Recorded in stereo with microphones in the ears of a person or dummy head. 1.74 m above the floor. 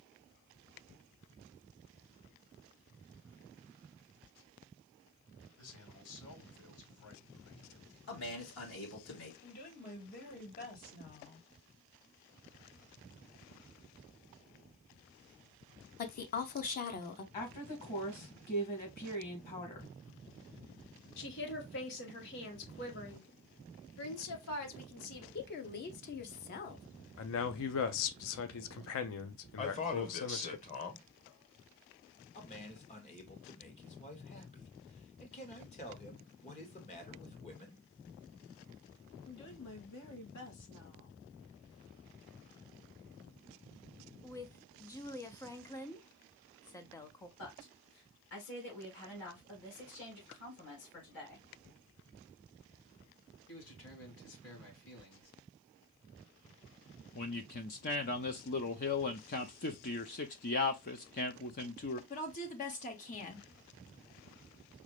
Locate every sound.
5.6 s a man speaking: 70° left (ahead or behind), 4.5 m
8.1 s a man speaking: 65° left (ahead or behind), 3 m
9.4 s a woman speaking: 50° left (ahead or behind), 2 m
16.0 s a woman speaking: 40° left (ahead or behind), 0.8 m
17.3 s a woman speaking: 35° left (ahead or behind), 2.5 m
21.2 s a woman speaking: 65° left (ahead or behind), 2 m
24.0 s a woman speaking: 80° left, 1.5 m
25.4 s a woman speaking: 45° left (ahead or behind), 0.9 m
27.2 s a man speaking: 65° left (ahead or behind), 0.7 m
29.6 s a man speaking: 30° left (ahead or behind), 1.3 m
32.4 s a man speaking: 40° left (ahead or behind), 1.9 m
39.2 s a woman speaking: 75° left (ahead or behind), 2.5 m
44.2 s a woman speaking: 15° left (ahead or behind), 0.9 m
47.4 s a woman speaking: 55° left (ahead or behind), 3 m
53.5 s a man speaking: 60° left (ahead or behind), 3.5 m
57.1 s a man speaking: 25° left (ahead or behind), 0.5 m
62.1 s a woman speaking: 45° left (ahead or behind), 1.2 m